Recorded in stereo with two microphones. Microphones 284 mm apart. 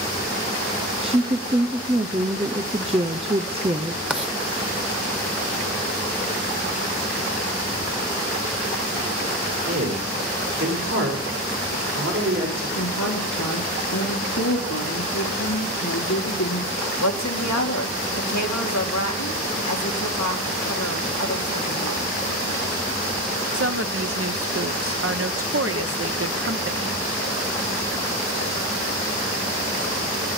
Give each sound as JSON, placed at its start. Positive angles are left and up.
{"t": 1.0, "sound": "a woman speaking", "side_deg": -20, "distance_m": 0.7}
{"t": 4.1, "sound": "writing", "side_deg": -5, "distance_m": 1.1}
{"t": 9.7, "sound": "a man speaking", "side_deg": -70, "distance_m": 4.5}
{"t": 12.8, "sound": "a woman speaking", "side_deg": 75, "distance_m": 3.0}
{"t": 17.0, "sound": "a woman speaking", "side_deg": 75, "distance_m": 2.5}
{"t": 23.5, "sound": "a woman speaking", "side_deg": -50, "distance_m": 0.9}